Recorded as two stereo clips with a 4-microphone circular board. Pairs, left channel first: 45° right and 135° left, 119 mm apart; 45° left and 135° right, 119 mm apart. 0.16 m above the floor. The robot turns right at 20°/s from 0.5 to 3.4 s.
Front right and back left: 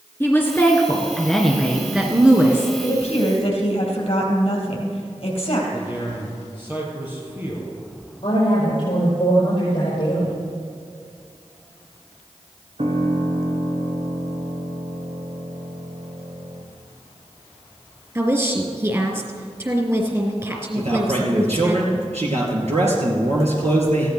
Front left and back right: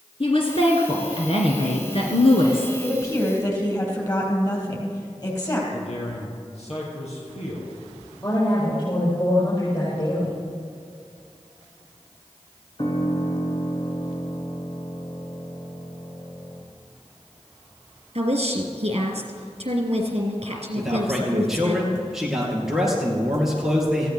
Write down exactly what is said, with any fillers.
He was thankful, at any rate, that Louis... It appeared that he had forgotten nothing, except... The daring Cypress wheel. On an average, more than four hundred die daily. How is she? He asked, turning with him and catching a glimpse of her. Without pregnant with children, she got them dressed in the warmest clothes they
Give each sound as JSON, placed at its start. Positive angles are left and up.
{"t": 0.2, "sound": "a woman speaking", "azimuth_deg": 25, "distance_m": 1.8}
{"t": 2.8, "sound": "a woman speaking", "azimuth_deg": -25, "distance_m": 4.0}
{"t": 5.7, "sound": "a man speaking", "azimuth_deg": 65, "distance_m": 3.5}
{"t": 8.2, "sound": "a woman speaking", "azimuth_deg": 0, "distance_m": 5.0}
{"t": 12.8, "sound": "a piano", "azimuth_deg": 100, "distance_m": 2.5}
{"t": 18.1, "sound": "a woman speaking", "azimuth_deg": -160, "distance_m": 3.0}
{"t": 20.8, "sound": "a man speaking", "azimuth_deg": 140, "distance_m": 3.0}